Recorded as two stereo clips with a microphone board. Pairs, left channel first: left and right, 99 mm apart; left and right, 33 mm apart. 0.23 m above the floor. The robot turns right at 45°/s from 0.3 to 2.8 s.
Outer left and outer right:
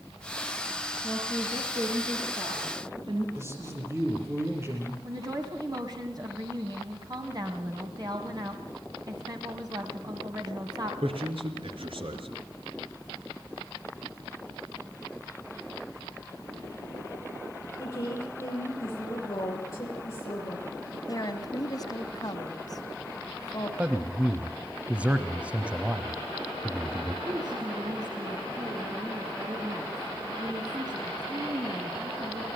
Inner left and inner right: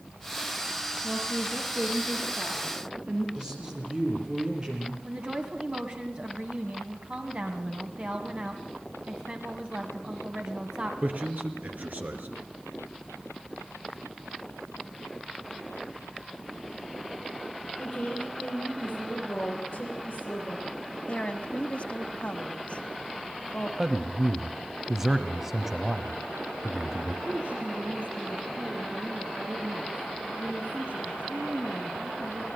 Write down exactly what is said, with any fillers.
This is the beautiful emotion. When the joyful emotions of reunion had calmed down a little, they all went out and spent what was left of Uncle Reginald's supper. Questions and exercises. They are in three distinct colors. Suddenly, we, deserting Central Island, began to look.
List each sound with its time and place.
1.0 s a woman speaking: 135° right, 3.5 m; by 3.2 s 55° right, 3.5 m
3.4 s a man speaking: 25° right (ahead or behind), 6.5 m
5.0 s a woman speaking: 45° right (ahead or behind), 1.9 m
11.0 s a man speaking: 65° right (ahead or behind), 3.5 m
17.8 s a woman speaking: 35° left (ahead or behind), 9.5 m
21.1 s a woman speaking: 45° left (ahead or behind), 1.8 m
23.8 s a man speaking: 15° right (ahead or behind), 1.0 m
27.2 s a woman speaking: 50° right (ahead or behind), 7 m